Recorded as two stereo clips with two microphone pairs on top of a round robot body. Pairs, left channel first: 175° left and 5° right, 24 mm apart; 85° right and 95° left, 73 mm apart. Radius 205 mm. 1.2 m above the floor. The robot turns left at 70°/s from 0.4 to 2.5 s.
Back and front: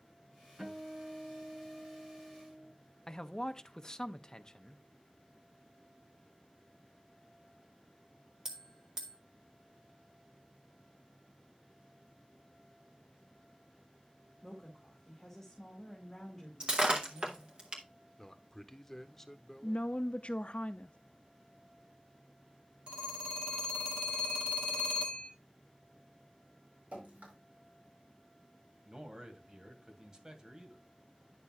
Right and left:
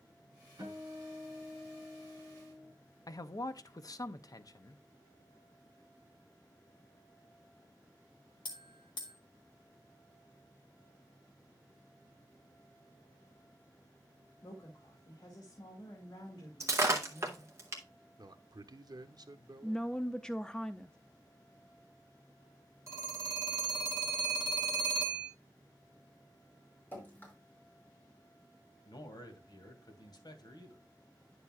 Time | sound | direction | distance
0.6 | a guitar | 90° left | 8 m
3.1 | a man speaking | 120° right | 0.7 m
8.4 | a bell | 70° right | 0.5 m
14.4 | a woman speaking | 105° right | 2 m
16.6 | breaking glass | 45° left | 0.7 m
18.2 | a man speaking | 105° left | 1.1 m
19.6 | a woman speaking | 160° right | 0.6 m
22.9 | a phone ringing | 50° left | 0.7 m
26.9 | dripping | 20° right | 4.5 m
28.9 | a man speaking | 65° right | 2.5 m